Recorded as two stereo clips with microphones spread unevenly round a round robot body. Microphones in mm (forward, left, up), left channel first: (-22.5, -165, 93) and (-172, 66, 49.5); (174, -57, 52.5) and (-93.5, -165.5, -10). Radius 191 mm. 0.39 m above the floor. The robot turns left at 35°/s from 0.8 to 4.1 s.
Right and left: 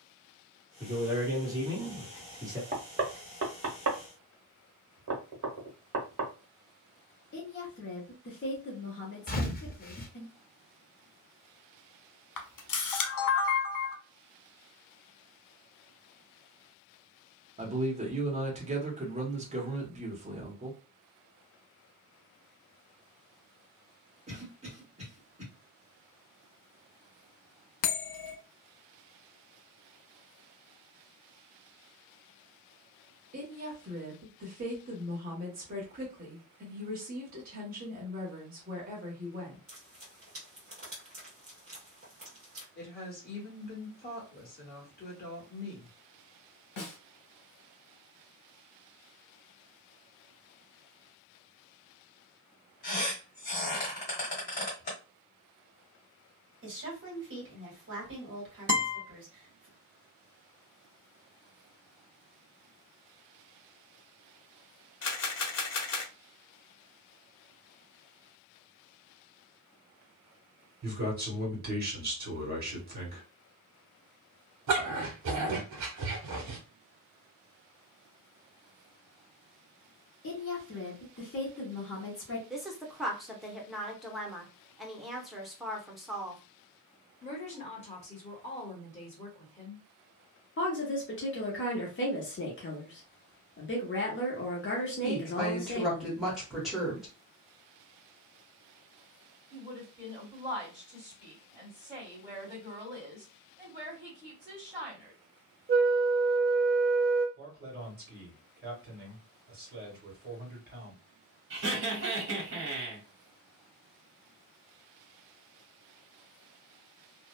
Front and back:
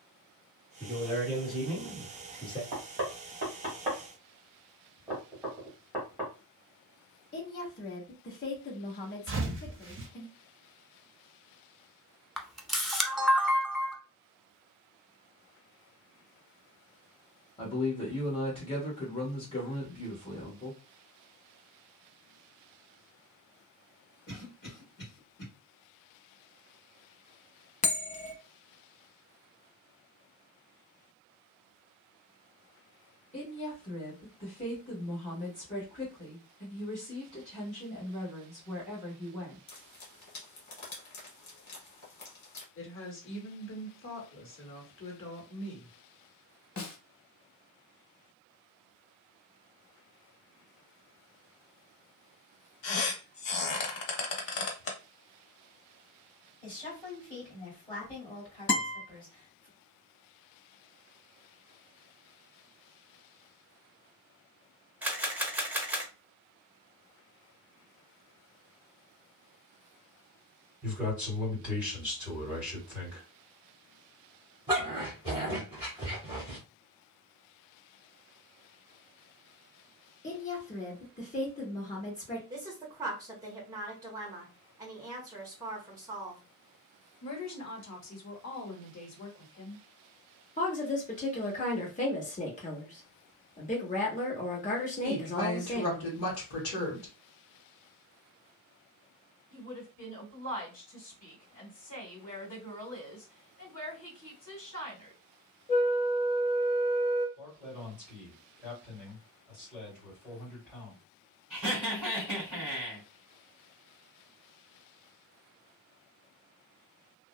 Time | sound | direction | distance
0.8 | a man speaking | 165° left | 1.3 m
2.7 | knocking | 175° left | 1.1 m
7.3 | a woman speaking | 25° right | 0.8 m
9.3 | a thud | 120° right | 0.7 m
12.4 | a camera shutter | 65° right | 0.7 m
17.6 | a man speaking | 100° left | 0.9 m
24.3 | a cough | 80° left | 1.4 m
27.8 | a bell | 50° right | 0.6 m
33.3 | a woman speaking | 95° left | 1.0 m
39.7 | frying | 55° left | 0.9 m
42.8 | a woman speaking | 10° right | 1.2 m
46.8 | a snare drum | 25° right | 1.2 m
52.8 | a squeak | 5° left | 1.0 m
56.6 | a woman speaking | 110° left | 1.5 m
58.7 | a guitar | 65° left | 1.3 m
65.0 | a camera shutter | 85° right | 1.0 m
70.8 | a man speaking | 135° left | 1.8 m
74.7 | a dog barking | 125° left | 1.2 m
80.2 | a woman speaking | 45° right | 0.9 m
82.5 | a woman speaking | 170° right | 0.8 m
87.2 | a woman speaking | 10° left | 1.1 m
90.6 | a woman speaking | 45° right | 0.9 m
95.0 | a woman speaking | 45° left | 1.0 m
99.5 | a woman speaking | 70° left | 1.6 m
105.7 | a flute | 95° left | 0.5 m
107.4 | a man speaking | 130° left | 1.7 m
111.5 | laughter | 100° left | 1.5 m